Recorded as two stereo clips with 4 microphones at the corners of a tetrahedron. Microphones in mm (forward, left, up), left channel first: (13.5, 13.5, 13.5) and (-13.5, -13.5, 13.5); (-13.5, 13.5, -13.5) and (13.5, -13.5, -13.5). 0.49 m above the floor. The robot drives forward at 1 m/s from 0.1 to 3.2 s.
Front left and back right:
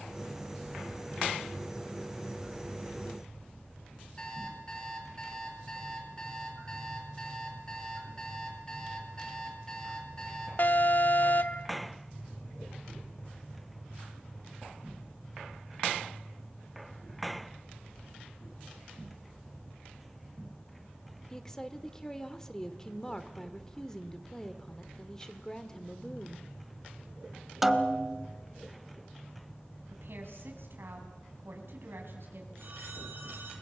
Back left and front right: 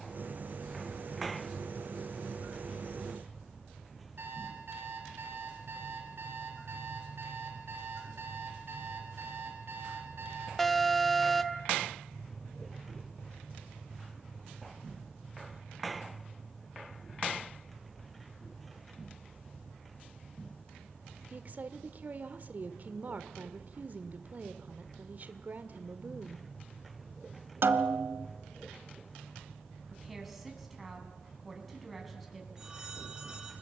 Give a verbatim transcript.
He excited the curiosity of King Mark by refusing to play upon it till he should grant him a boon. Prepare six trout according to directions given.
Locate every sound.
4.2 s an alarm clock: 25° right, 4.5 m
10.6 s an alarm: 55° left, 0.8 m
21.3 s a woman speaking: 25° right, 1.5 m
27.6 s a snare drum: 50° right, 1.2 m
29.9 s a woman speaking: 135° right, 5 m
32.6 s a phone ringing: 115° right, 7 m